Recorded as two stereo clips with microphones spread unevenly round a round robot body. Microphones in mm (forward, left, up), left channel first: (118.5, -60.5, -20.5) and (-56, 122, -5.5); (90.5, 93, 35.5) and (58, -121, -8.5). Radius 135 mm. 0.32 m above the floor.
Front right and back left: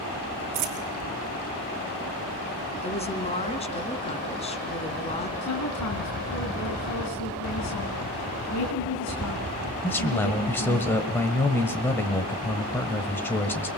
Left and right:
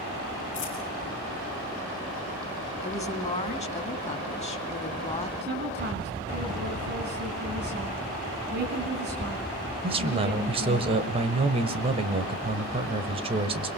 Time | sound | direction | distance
0.5 | a dropped coin | 150° left | 2 m
2.8 | a woman speaking | 20° left | 3 m
5.4 | a woman speaking | 65° right | 3 m
9.8 | a man speaking | 120° right | 1.3 m